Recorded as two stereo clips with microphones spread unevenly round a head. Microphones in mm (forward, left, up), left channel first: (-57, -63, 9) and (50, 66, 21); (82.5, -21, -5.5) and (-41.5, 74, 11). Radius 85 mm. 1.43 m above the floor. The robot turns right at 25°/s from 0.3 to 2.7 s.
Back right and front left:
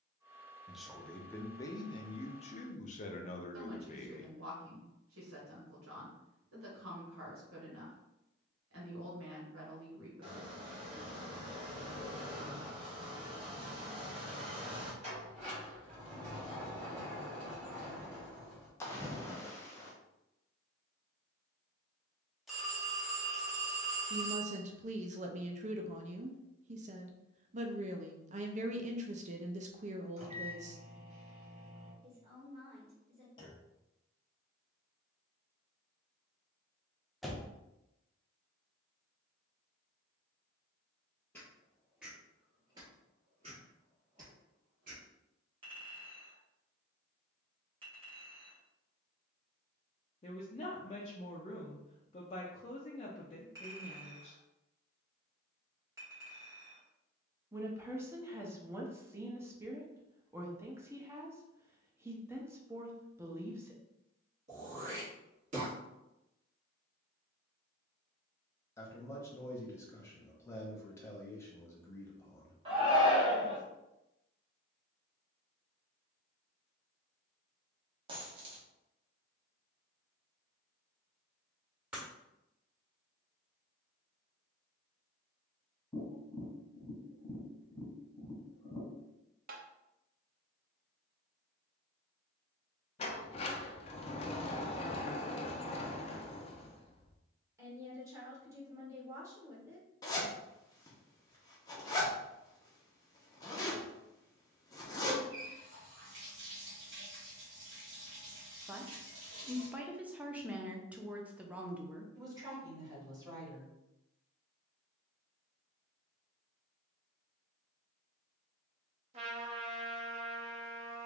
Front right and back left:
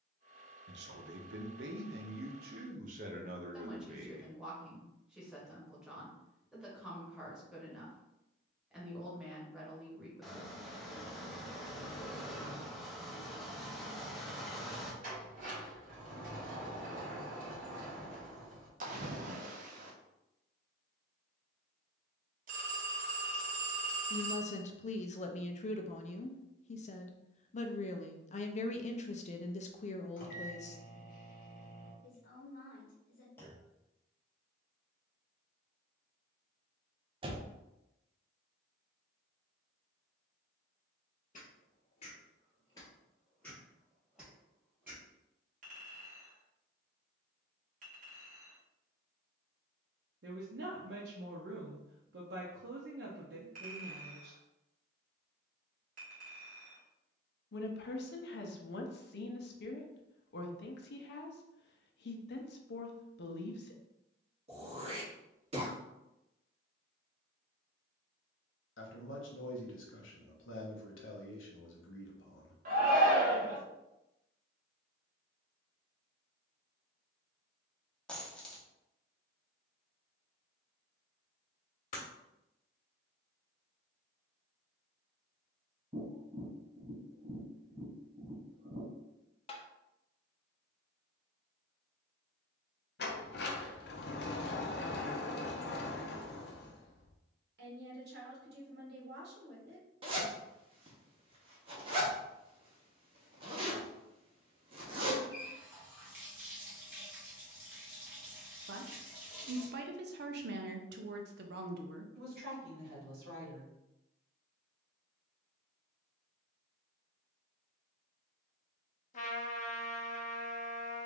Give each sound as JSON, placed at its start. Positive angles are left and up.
{"t": 0.7, "sound": "a man speaking", "azimuth_deg": 140, "distance_m": 0.7}
{"t": 3.5, "sound": "a woman speaking", "azimuth_deg": 55, "distance_m": 1.4}
{"t": 10.2, "sound": "a squeak", "azimuth_deg": 65, "distance_m": 0.9}
{"t": 15.0, "sound": "a sliding door", "azimuth_deg": 105, "distance_m": 1.9}
{"t": 18.8, "sound": "a splash", "azimuth_deg": 155, "distance_m": 0.7}
{"t": 22.5, "sound": "a phone ringing", "azimuth_deg": 135, "distance_m": 0.9}
{"t": 24.1, "sound": "a woman speaking", "azimuth_deg": 0, "distance_m": 0.6}
{"t": 30.2, "sound": "a microwave", "azimuth_deg": -5, "distance_m": 1.1}
{"t": 32.0, "sound": "a woman speaking", "azimuth_deg": -15, "distance_m": 1.1}
{"t": 33.4, "sound": "a clunk", "azimuth_deg": -110, "distance_m": 0.8}
{"t": 37.2, "sound": "a door slam", "azimuth_deg": 135, "distance_m": 0.5}
{"t": 41.3, "sound": "footsteps", "azimuth_deg": -45, "distance_m": 1.8}
{"t": 45.6, "sound": "a clink", "azimuth_deg": 110, "distance_m": 1.8}
{"t": 50.2, "sound": "a woman speaking", "azimuth_deg": 170, "distance_m": 0.6}
{"t": 53.5, "sound": "a clink", "azimuth_deg": 115, "distance_m": 1.7}
{"t": 57.5, "sound": "a woman speaking", "azimuth_deg": -25, "distance_m": 0.6}
{"t": 64.5, "sound": "throat clearing", "azimuth_deg": 95, "distance_m": 1.7}
{"t": 68.8, "sound": "a man speaking", "azimuth_deg": -55, "distance_m": 1.0}
{"t": 72.7, "sound": "a shout", "azimuth_deg": 110, "distance_m": 1.3}
{"t": 78.1, "sound": "a dropped coin", "azimuth_deg": 50, "distance_m": 1.0}
{"t": 81.9, "sound": "breaking glass", "azimuth_deg": -25, "distance_m": 1.4}
{"t": 85.9, "sound": "tapping", "azimuth_deg": 155, "distance_m": 1.6}
{"t": 89.5, "sound": "tapping", "azimuth_deg": 10, "distance_m": 0.5}
{"t": 93.0, "sound": "a sliding door", "azimuth_deg": -70, "distance_m": 0.5}
{"t": 97.6, "sound": "a woman speaking", "azimuth_deg": 125, "distance_m": 1.5}
{"t": 100.0, "sound": "a zipper", "azimuth_deg": 165, "distance_m": 0.9}
{"t": 105.3, "sound": "a running tap", "azimuth_deg": 65, "distance_m": 1.9}
{"t": 108.7, "sound": "a woman speaking", "azimuth_deg": 135, "distance_m": 0.6}
{"t": 112.2, "sound": "a woman speaking", "azimuth_deg": 120, "distance_m": 1.9}
{"t": 119.1, "sound": "a trumpet", "azimuth_deg": 5, "distance_m": 0.9}